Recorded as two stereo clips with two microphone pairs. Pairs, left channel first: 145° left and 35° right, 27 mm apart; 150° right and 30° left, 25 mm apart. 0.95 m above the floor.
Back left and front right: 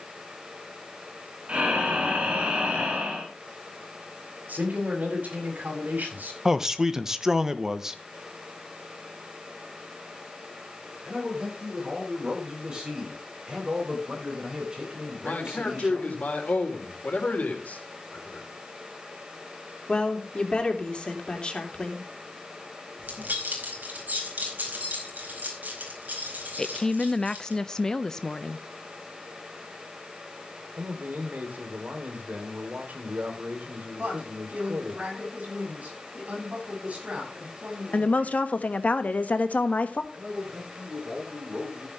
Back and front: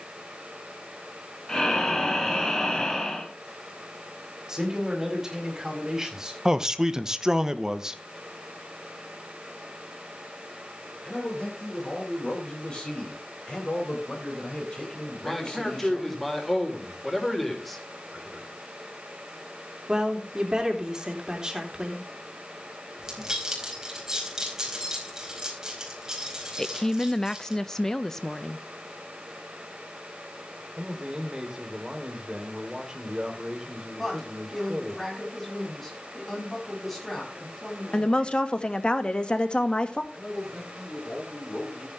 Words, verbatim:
Singular and entertaining combinations. How sweet and strong it was. And I will deck thee with all the robes of the sea, and all the pleasure that I have taken in my character is my own, whatever it is. Well, you better be, said Bud sharply. It came in the Maxineff's mail this morning. Some of the inmates of the Lion's Den were watching the operations of the prison recorded. Bracket his wounds. He unbuckled the strap and flung. And the most awful thing about it is that it's all my fault.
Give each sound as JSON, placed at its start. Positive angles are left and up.
{"t": 1.5, "sound": "breathing", "azimuth_deg": -80, "distance_m": 3.0}
{"t": 4.5, "sound": "a man speaking", "azimuth_deg": -40, "distance_m": 6.5}
{"t": 6.5, "sound": "a man speaking", "azimuth_deg": 5, "distance_m": 0.9}
{"t": 11.1, "sound": "a man speaking", "azimuth_deg": -90, "distance_m": 9.5}
{"t": 15.2, "sound": "a man speaking", "azimuth_deg": 125, "distance_m": 3.0}
{"t": 19.9, "sound": "a woman speaking", "azimuth_deg": 95, "distance_m": 3.0}
{"t": 23.0, "sound": "keys jangling", "azimuth_deg": -35, "distance_m": 4.5}
{"t": 26.6, "sound": "a woman speaking", "azimuth_deg": 180, "distance_m": 0.5}
{"t": 30.8, "sound": "a man speaking", "azimuth_deg": -30, "distance_m": 3.0}
{"t": 34.0, "sound": "a woman speaking", "azimuth_deg": -65, "distance_m": 8.0}
{"t": 37.9, "sound": "a woman speaking", "azimuth_deg": 170, "distance_m": 1.4}
{"t": 40.1, "sound": "a man speaking", "azimuth_deg": -90, "distance_m": 8.0}